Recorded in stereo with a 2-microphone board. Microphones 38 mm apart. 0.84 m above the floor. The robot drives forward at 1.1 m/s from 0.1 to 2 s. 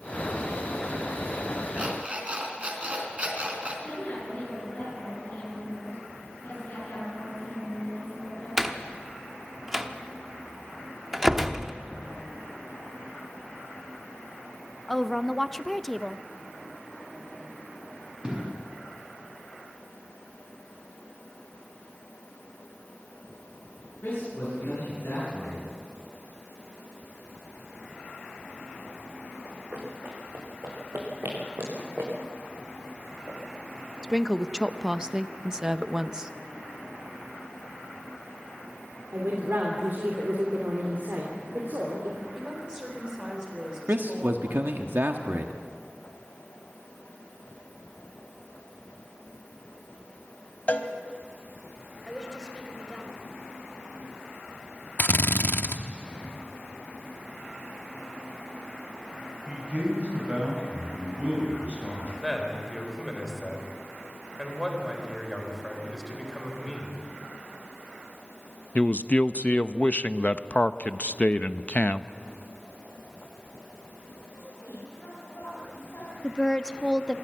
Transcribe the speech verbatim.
Over on the watch repair table. Chris was going that way. Sprinkle with chopped parsley and serve at once. I went round to see if it was open on the inside. It's all. Chris was becoming exasperated. I wish to speak with the devil. He came to the battle and will respond. Then Theophimenus said, "And what, my dear young friend, is to become of me?" He was guilty of wishing that Park had stayed in camp. The birds hold the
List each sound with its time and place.
1.7 s an alarm clock: 30° right (ahead or behind), 4 m; by 3.7 s 35° right (ahead or behind), 4 m
3.8 s a woman speaking: 40° left (ahead or behind), 10 m
8.6 s a door slam: 10° right (ahead or behind), 0.9 m
14.9 s a woman speaking: 5° left (ahead or behind), 0.6 m
18.2 s an explosion: 30° right (ahead or behind), 5 m
24.0 s a man speaking: 60° left (ahead or behind), 9 m
29.4 s running footsteps: 55° right (ahead or behind), 3.5 m; by 33.4 s 80° right, 7.5 m
34.0 s a woman speaking: 20° right (ahead or behind), 0.6 m
39.1 s a woman speaking: 65° right (ahead or behind), 3 m
42.3 s a woman speaking: 25° right (ahead or behind), 4 m
43.9 s a man speaking: 70° right (ahead or behind), 1.1 m
50.7 s a cowbell: 45° left (ahead or behind), 1.3 m
52.0 s a woman speaking: 15° right (ahead or behind), 3.5 m
55.0 s a drill: 65° left (ahead or behind), 0.9 m
59.5 s a man speaking: 35° right (ahead or behind), 5.5 m
62.2 s a man speaking: 10° left (ahead or behind), 4 m
68.8 s a man speaking: 40° left (ahead or behind), 0.5 m
74.3 s a woman speaking: 65° left (ahead or behind), 6.5 m
76.2 s a woman speaking: 20° left (ahead or behind), 0.8 m